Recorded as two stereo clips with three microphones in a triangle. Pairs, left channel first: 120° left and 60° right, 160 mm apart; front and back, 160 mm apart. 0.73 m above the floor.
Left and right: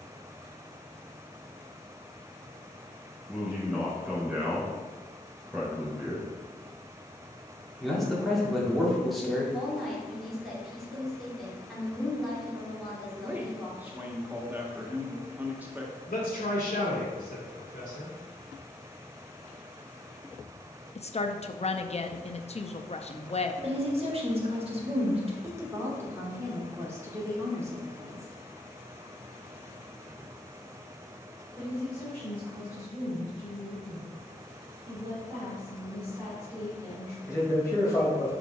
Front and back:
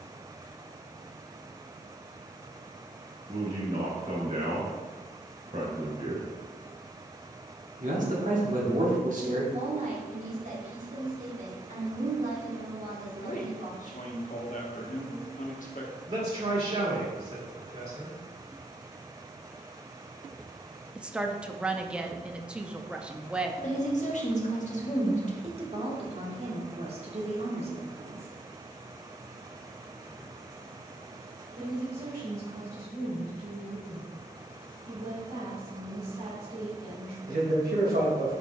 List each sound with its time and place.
3.3 s a man speaking: 140° right, 3 m
7.8 s a man speaking: 150° right, 2 m
9.5 s a woman speaking: 150° right, 2.5 m
13.2 s a man speaking: 20° left, 1.2 m
16.1 s a man speaking: 140° left, 1.8 m
20.9 s a woman speaking: 100° left, 0.6 m
23.6 s a woman speaking: 20° right, 1.5 m
25.4 s a woman speaking: 130° right, 1.9 m
31.6 s a woman speaking: 150° right, 3 m
37.3 s a man speaking: 170° right, 3 m